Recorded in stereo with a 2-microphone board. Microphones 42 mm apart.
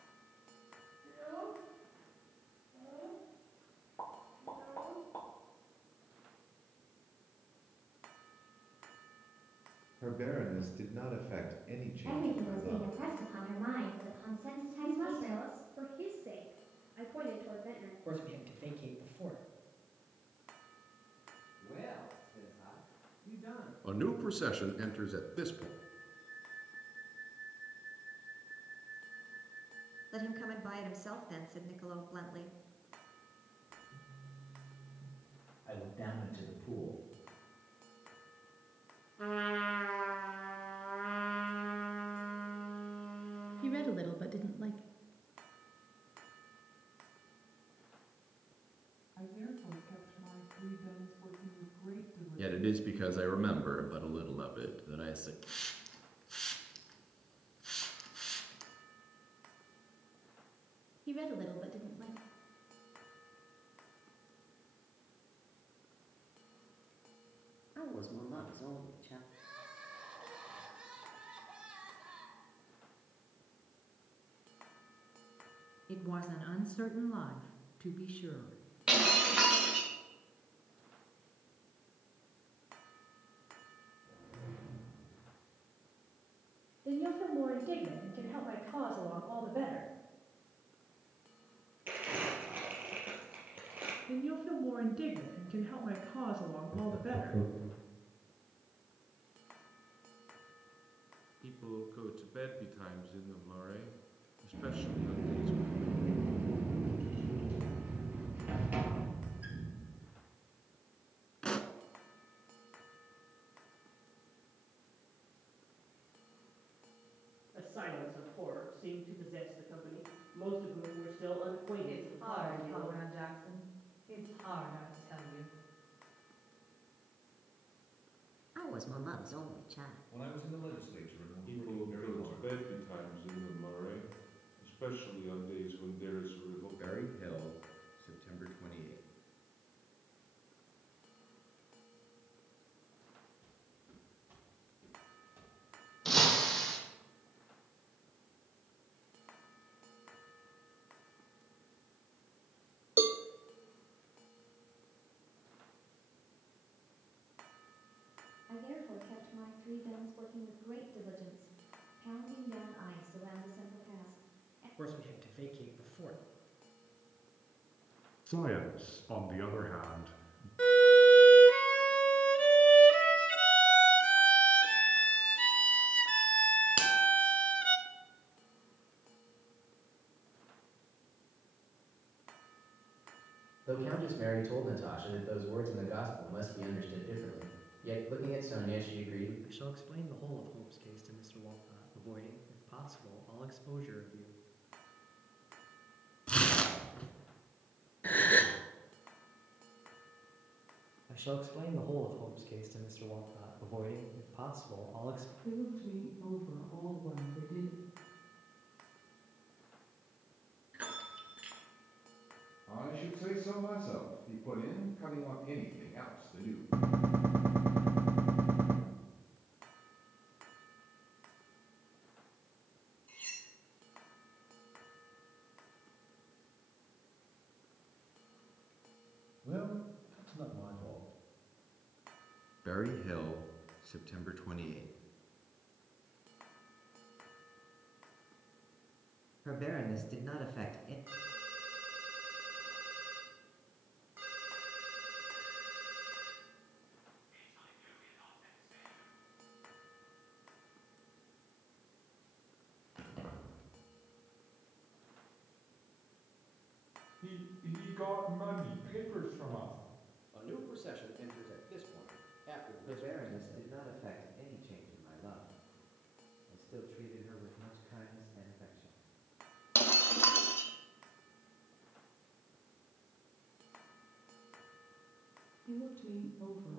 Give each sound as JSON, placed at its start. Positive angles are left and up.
{"t": 1.0, "sound": "a child speaking", "side_deg": -35, "distance_m": 6.5}
{"t": 4.0, "sound": "a pop", "side_deg": 60, "distance_m": 5.0}
{"t": 10.0, "sound": "a man speaking", "side_deg": -45, "distance_m": 2.5}
{"t": 12.1, "sound": "a woman speaking", "side_deg": -45, "distance_m": 5.5}
{"t": 14.8, "sound": "a woman speaking", "side_deg": -60, "distance_m": 2.5}
{"t": 18.1, "sound": "a man speaking", "side_deg": -50, "distance_m": 3.0}
{"t": 21.6, "sound": "a man speaking", "side_deg": 50, "distance_m": 5.5}
{"t": 23.8, "sound": "a man speaking", "side_deg": -10, "distance_m": 1.3}
{"t": 25.8, "sound": "a flute", "side_deg": -70, "distance_m": 5.0}
{"t": 30.1, "sound": "a woman speaking", "side_deg": -10, "distance_m": 1.5}
{"t": 33.7, "sound": "a phone buzzing", "side_deg": -25, "distance_m": 2.0}
{"t": 35.6, "sound": "a man speaking", "side_deg": 60, "distance_m": 5.5}
{"t": 39.2, "sound": "a trumpet", "side_deg": 25, "distance_m": 1.9}
{"t": 43.6, "sound": "a woman speaking", "side_deg": 25, "distance_m": 1.6}
{"t": 49.2, "sound": "a woman speaking", "side_deg": 75, "distance_m": 7.0}
{"t": 52.4, "sound": "a man speaking", "side_deg": -30, "distance_m": 1.2}
{"t": 55.4, "sound": "a hiss", "side_deg": 10, "distance_m": 1.7}
{"t": 61.1, "sound": "a woman speaking", "side_deg": -20, "distance_m": 1.8}
{"t": 67.8, "sound": "a woman speaking", "side_deg": 45, "distance_m": 2.0}
{"t": 69.3, "sound": "crying", "side_deg": -25, "distance_m": 2.5}
{"t": 75.9, "sound": "a woman speaking", "side_deg": 30, "distance_m": 1.4}
{"t": 78.9, "sound": "breaking glass", "side_deg": -15, "distance_m": 4.5}
{"t": 84.1, "sound": "a whoosh", "side_deg": -50, "distance_m": 7.0}
{"t": 86.8, "sound": "a woman speaking", "side_deg": -70, "distance_m": 4.5}
{"t": 91.9, "sound": "crumpling", "side_deg": -45, "distance_m": 3.5}
{"t": 94.1, "sound": "a woman speaking", "side_deg": -20, "distance_m": 1.6}
{"t": 96.7, "sound": "laughter", "side_deg": 10, "distance_m": 1.7}
{"t": 101.4, "sound": "a man speaking", "side_deg": -20, "distance_m": 1.3}
{"t": 104.5, "sound": "a sliding door", "side_deg": -40, "distance_m": 2.5}
{"t": 111.4, "sound": "a pop", "side_deg": 20, "distance_m": 0.6}
{"t": 117.5, "sound": "a man speaking", "side_deg": -65, "distance_m": 5.5}
{"t": 121.9, "sound": "a woman speaking", "side_deg": -40, "distance_m": 6.5}
{"t": 128.6, "sound": "a woman speaking", "side_deg": -25, "distance_m": 1.3}
{"t": 130.1, "sound": "a man speaking", "side_deg": 55, "distance_m": 3.0}
{"t": 131.5, "sound": "a man speaking", "side_deg": 60, "distance_m": 3.0}
{"t": 136.8, "sound": "a man speaking", "side_deg": 45, "distance_m": 1.8}
{"t": 143.4, "sound": "footsteps", "side_deg": -45, "distance_m": 7.5}
{"t": 146.1, "sound": "breaking glass", "side_deg": 10, "distance_m": 2.5}
{"t": 153.0, "sound": "a cowbell", "side_deg": -65, "distance_m": 0.9}
{"t": 158.5, "sound": "a woman speaking", "side_deg": -70, "distance_m": 5.0}
{"t": 164.8, "sound": "a man speaking", "side_deg": 5, "distance_m": 1.6}
{"t": 168.3, "sound": "a man speaking", "side_deg": 30, "distance_m": 1.5}
{"t": 170.6, "sound": "a violin", "side_deg": 30, "distance_m": 0.9}
{"t": 176.8, "sound": "a finger snap", "side_deg": -40, "distance_m": 1.8}
{"t": 183.7, "sound": "a man speaking", "side_deg": -75, "distance_m": 5.5}
{"t": 189.4, "sound": "a man speaking", "side_deg": -5, "distance_m": 1.6}
{"t": 196.3, "sound": "tearing paper", "side_deg": 30, "distance_m": 1.2}
{"t": 198.0, "sound": "a gasp", "side_deg": 45, "distance_m": 0.8}
{"t": 201.1, "sound": "a man speaking", "side_deg": -70, "distance_m": 3.0}
{"t": 205.4, "sound": "a woman speaking", "side_deg": 55, "distance_m": 5.5}
{"t": 210.7, "sound": "a bell", "side_deg": -35, "distance_m": 1.7}
{"t": 212.7, "sound": "a man speaking", "side_deg": 30, "distance_m": 3.5}
{"t": 216.7, "sound": "a gunshot", "side_deg": -65, "distance_m": 1.2}
{"t": 223.1, "sound": "cutlery clinking", "side_deg": 40, "distance_m": 1.9}
{"t": 229.4, "sound": "a man speaking", "side_deg": -45, "distance_m": 4.0}
{"t": 232.7, "sound": "a man speaking", "side_deg": 15, "distance_m": 1.1}
{"t": 239.4, "sound": "a man speaking", "side_deg": 10, "distance_m": 1.7}
{"t": 241.1, "sound": "a ringtone", "side_deg": -60, "distance_m": 3.5}
{"t": 247.3, "sound": "whispering", "side_deg": -25, "distance_m": 5.5}
{"t": 252.9, "sound": "keys jangling", "side_deg": -10, "distance_m": 4.0}
{"t": 257.2, "sound": "a man speaking", "side_deg": -50, "distance_m": 6.5}
{"t": 260.3, "sound": "a man speaking", "side_deg": -15, "distance_m": 3.0}
{"t": 262.9, "sound": "a man speaking", "side_deg": -60, "distance_m": 5.0}
{"t": 269.8, "sound": "breaking glass", "side_deg": 70, "distance_m": 0.9}
{"t": 275.7, "sound": "a woman speaking", "side_deg": 55, "distance_m": 3.5}